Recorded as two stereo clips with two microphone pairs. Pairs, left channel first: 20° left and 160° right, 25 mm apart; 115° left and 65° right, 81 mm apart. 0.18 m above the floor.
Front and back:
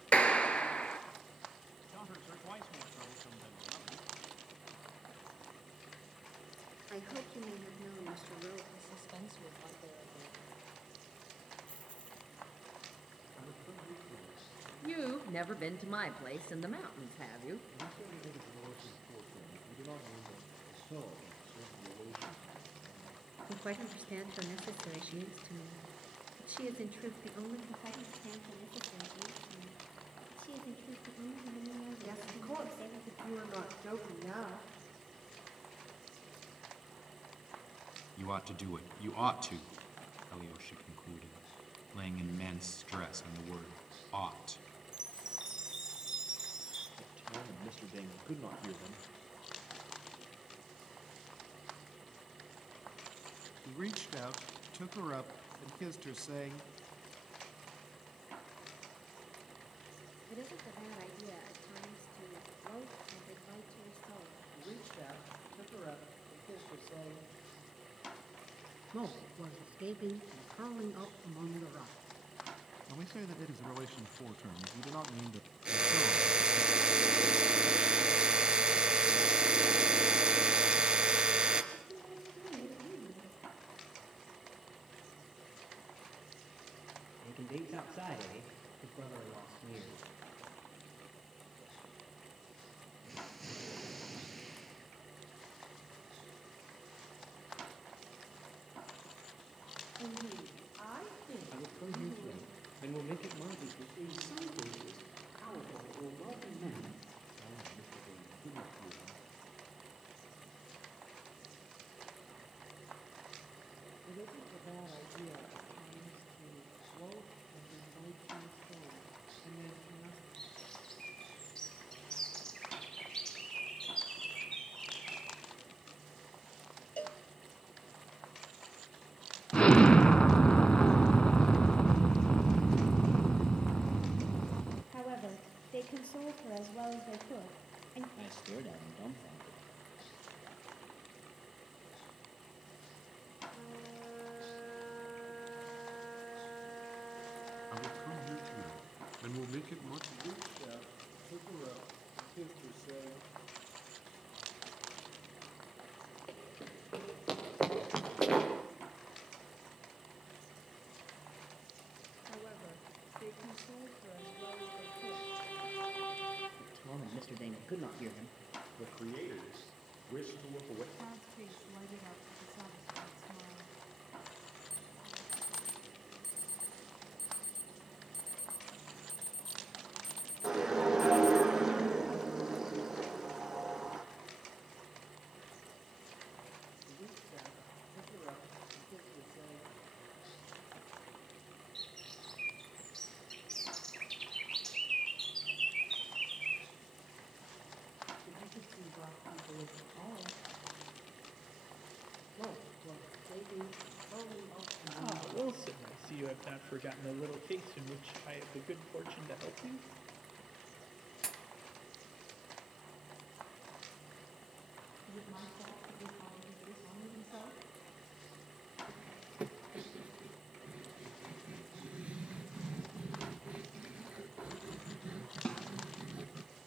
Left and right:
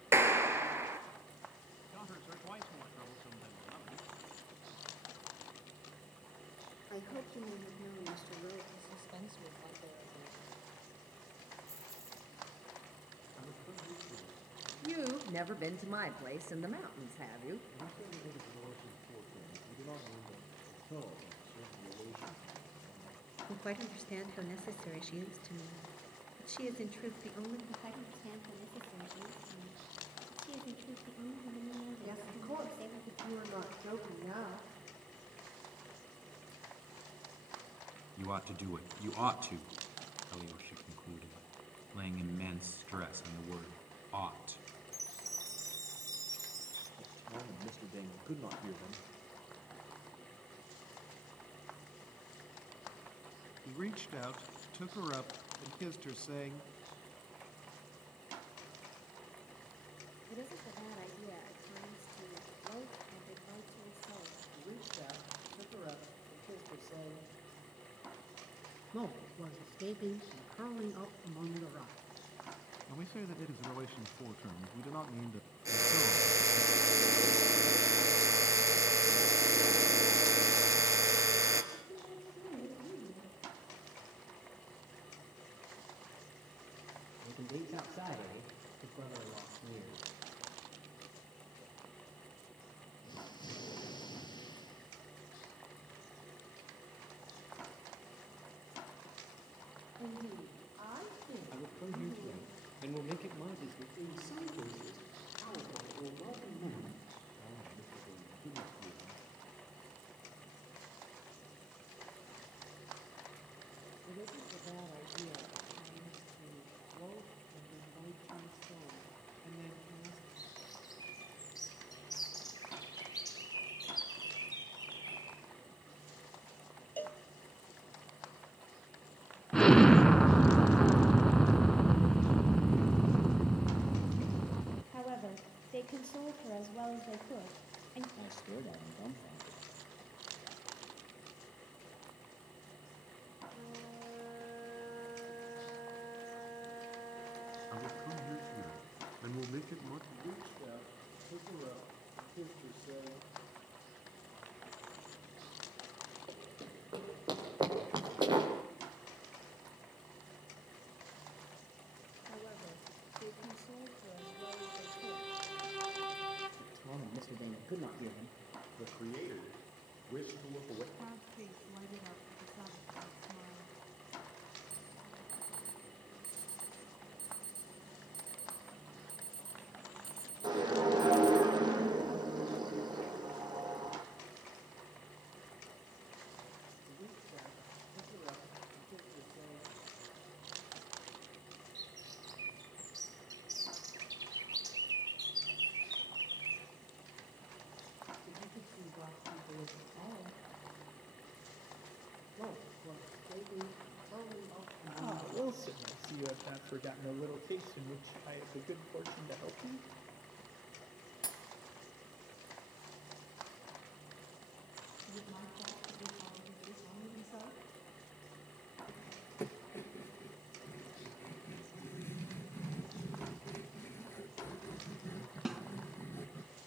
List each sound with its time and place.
0.1 s a clap: 10° right, 3 m
1.9 s a man speaking: 50° left, 1.5 m
6.9 s a woman speaking: 130° left, 2.5 m
8.7 s a woman speaking: 80° right, 6 m
11.7 s keys jangling: 20° right, 4 m
13.4 s a man speaking: 40° left, 8 m
14.8 s a woman speaking: 15° right, 2 m
17.7 s a man speaking: 55° left, 5 m
23.5 s a woman speaking: 170° right, 2.5 m
27.7 s a woman speaking: 5° left, 5 m
32.0 s a woman speaking: 70° right, 8.5 m
38.2 s a man speaking: 25° right, 1.8 m
44.9 s a chime: 105° right, 2 m
47.0 s a man speaking: 120° right, 4 m
53.6 s a man speaking: 160° left, 1.0 m
60.3 s a woman speaking: 60° left, 3 m
64.5 s a man speaking: 20° right, 5.5 m
68.9 s a man speaking: 145° right, 2.5 m
72.9 s a man speaking: 125° left, 1.0 m
75.7 s a drill: 110° right, 2.5 m
81.7 s a woman speaking: 85° left, 7 m
87.2 s a man speaking: 110° right, 4.5 m
93.0 s an explosion: 100° left, 1.3 m
100.0 s a woman speaking: 45° right, 7.5 m
101.5 s a man speaking: 25° left, 4 m
104.0 s a man speaking: 70° left, 8 m
107.1 s a man speaking: 55° left, 4 m
114.1 s a woman speaking: 20° left, 4 m
120.4 s a bird: 75° left, 3.5 m
127.0 s a cowbell: 45° left, 1.1 m
129.5 s an explosion: 35° left, 0.7 m
134.9 s a woman speaking: 40° left, 4 m
138.2 s a man speaking: 80° left, 3.5 m
143.5 s a flute: 25° right, 7 m
147.7 s a man speaking: 95° right, 1.8 m
150.1 s a man speaking: 60° right, 4.5 m
156.3 s running footsteps: 40° right, 8 m; by 158.5 s 50° right, 7 m
162.3 s a woman speaking: 75° left, 2.5 m
164.2 s a violin: 20° left, 2.0 m
166.6 s a man speaking: 30° right, 3.5 m
168.8 s a man speaking: 40° left, 6.5 m
170.9 s a woman speaking: 115° right, 1.8 m
174.7 s an alarm: 75° right, 4.5 m
180.4 s a whoosh: 90° right, 3.5 m
186.9 s a man speaking: 75° right, 6.5 m
191.8 s a bird: 45° right, 0.6 m
198.3 s a woman speaking: 45° right, 5 m
202.4 s a man speaking: straight ahead, 6 m
204.9 s a man speaking: 105° right, 3.5 m
211.2 s a pop: 90° left, 1.6 m
215.1 s a woman speaking: 60° left, 8.5 m
218.9 s cutlery clinking: 170° left, 1.6 m
225.4 s a snare drum: 20° left, 1.9 m